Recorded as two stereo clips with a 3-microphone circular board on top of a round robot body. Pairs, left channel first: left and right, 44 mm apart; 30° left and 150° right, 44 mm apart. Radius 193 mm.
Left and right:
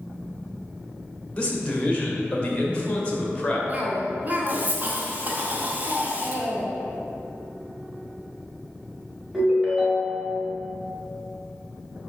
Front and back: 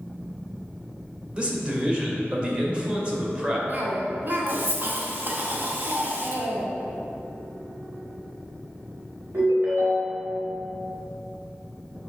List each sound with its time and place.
1.3 s a man speaking: 150° left, 1.7 m
3.7 s a cough: 130° right, 1.6 m
9.3 s a ringtone: 170° right, 2.5 m